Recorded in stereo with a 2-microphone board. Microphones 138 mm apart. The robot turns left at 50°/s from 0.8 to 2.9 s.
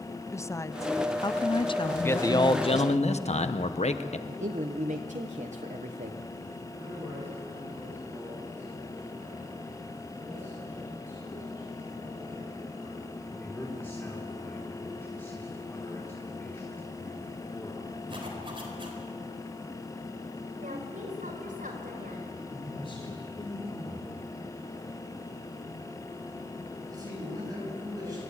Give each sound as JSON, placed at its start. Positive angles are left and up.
{"t": 0.3, "sound": "a woman speaking", "azimuth_deg": 145, "distance_m": 0.5}
{"t": 1.8, "sound": "a man speaking", "azimuth_deg": 175, "distance_m": 1.1}
{"t": 4.3, "sound": "a man speaking", "side_deg": -60, "distance_m": 0.9}
{"t": 6.7, "sound": "a man speaking", "side_deg": -15, "distance_m": 9.0}
{"t": 13.3, "sound": "a man speaking", "side_deg": 15, "distance_m": 3.0}
{"t": 18.1, "sound": "a zipper", "side_deg": -40, "distance_m": 4.0}
{"t": 20.6, "sound": "a woman speaking", "side_deg": -70, "distance_m": 5.0}
{"t": 22.5, "sound": "a man speaking", "side_deg": 40, "distance_m": 3.5}
{"t": 26.9, "sound": "a man speaking", "side_deg": -25, "distance_m": 10.0}